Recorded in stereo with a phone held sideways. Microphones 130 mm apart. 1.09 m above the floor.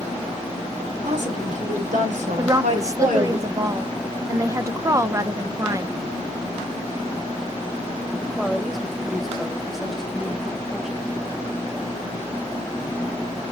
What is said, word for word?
Possibly he would have done so. The rock was slippery as a ball, and they had to crawl rather than climb. Qualities would produce such as community project.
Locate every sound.
1.0 s a woman speaking: 65° right (ahead or behind), 4 m; by 3.4 s 85° right, 4 m
2.4 s a woman speaking: 25° right (ahead or behind), 0.6 m
8.3 s a woman speaking: centre (ahead or behind), 1.4 m